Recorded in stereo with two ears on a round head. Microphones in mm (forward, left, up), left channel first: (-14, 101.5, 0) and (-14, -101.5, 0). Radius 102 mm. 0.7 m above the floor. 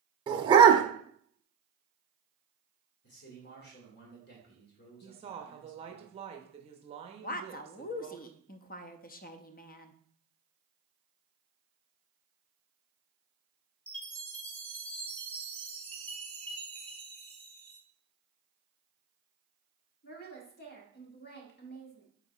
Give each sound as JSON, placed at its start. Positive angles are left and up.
{"t": 0.3, "sound": "a dog barking", "side_deg": -20, "distance_m": 0.9}
{"t": 3.0, "sound": "a man speaking", "side_deg": 50, "distance_m": 3.0}
{"t": 5.0, "sound": "a woman speaking", "side_deg": -25, "distance_m": 0.8}
{"t": 7.2, "sound": "a woman speaking", "side_deg": 40, "distance_m": 0.6}
{"t": 13.9, "sound": "a chime", "side_deg": 10, "distance_m": 1.9}
{"t": 20.0, "sound": "a woman speaking", "side_deg": 45, "distance_m": 1.5}